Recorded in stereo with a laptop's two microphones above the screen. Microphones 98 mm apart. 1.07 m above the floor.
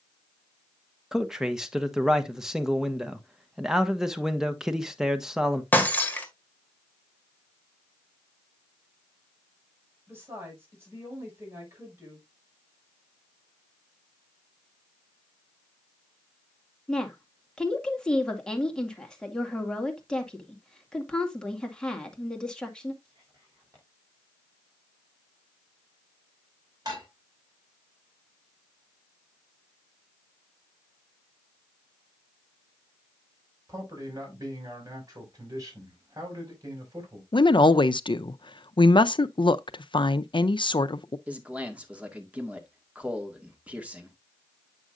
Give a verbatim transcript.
Coat tree stood at the right of the single window, and out of this window Kitty stared solemn. Besides, it's the only thing I could do. Now, can you conceive of any interest that your heroic deputy could possibly have had in the destruction of this island? Poverty not being our natural condition, how did it gain a foothold? Women always do. We mustn't look to find any sort of... His glance was like a gimlet, cold and piercing.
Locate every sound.
1.1 s a man speaking: 5° right (ahead or behind), 1.1 m
5.7 s breaking glass: 20° left (ahead or behind), 1.8 m
10.1 s a woman speaking: 30° right (ahead or behind), 6 m
16.9 s a woman speaking: 10° left (ahead or behind), 2 m
23.0 s whispering: 35° right (ahead or behind), 5 m
26.9 s dishes clattering: 50° right (ahead or behind), 4 m
33.7 s a man speaking: 40° right (ahead or behind), 5.5 m
37.3 s a woman speaking: 60° left (ahead or behind), 0.5 m
41.3 s a man speaking: 15° right (ahead or behind), 1.9 m